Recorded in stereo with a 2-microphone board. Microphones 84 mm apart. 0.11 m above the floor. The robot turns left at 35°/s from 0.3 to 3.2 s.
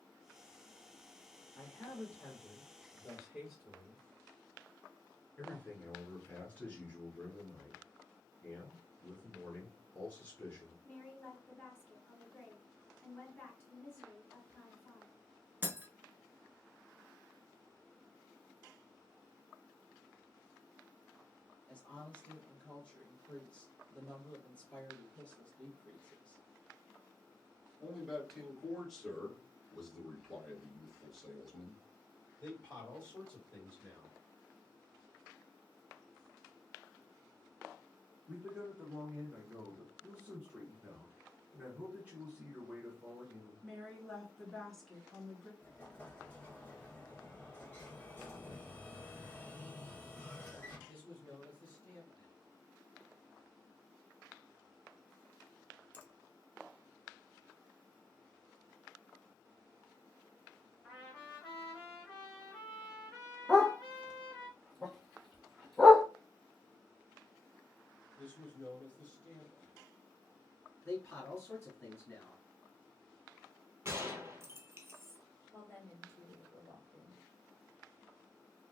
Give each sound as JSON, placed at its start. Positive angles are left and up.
{"t": 1.6, "sound": "a man speaking", "azimuth_deg": 50, "distance_m": 2.0}
{"t": 5.4, "sound": "a man speaking", "side_deg": 20, "distance_m": 1.2}
{"t": 10.8, "sound": "a woman speaking", "side_deg": 20, "distance_m": 1.2}
{"t": 15.6, "sound": "breaking glass", "side_deg": -25, "distance_m": 0.8}
{"t": 21.7, "sound": "a woman speaking", "side_deg": 15, "distance_m": 1.8}
{"t": 27.8, "sound": "a man speaking", "side_deg": -5, "distance_m": 1.9}
{"t": 32.4, "sound": "a man speaking", "side_deg": 15, "distance_m": 2.5}
{"t": 38.3, "sound": "a man speaking", "side_deg": -15, "distance_m": 1.3}
{"t": 43.6, "sound": "a woman speaking", "side_deg": 5, "distance_m": 1.3}
{"t": 45.6, "sound": "an explosion", "side_deg": 20, "distance_m": 1.9}
{"t": 50.9, "sound": "a man speaking", "side_deg": 20, "distance_m": 1.2}
{"t": 55.9, "sound": "a finger snap", "side_deg": 20, "distance_m": 1.0}
{"t": 60.8, "sound": "a trumpet", "side_deg": 10, "distance_m": 1.4}
{"t": 63.5, "sound": "a dog barking", "side_deg": 0, "distance_m": 1.3}
{"t": 68.2, "sound": "a man speaking", "side_deg": 20, "distance_m": 1.2}
{"t": 70.8, "sound": "a man speaking", "side_deg": 25, "distance_m": 1.2}
{"t": 73.8, "sound": "a gunshot", "side_deg": -35, "distance_m": 0.5}
{"t": 75.5, "sound": "a woman speaking", "side_deg": 25, "distance_m": 2.0}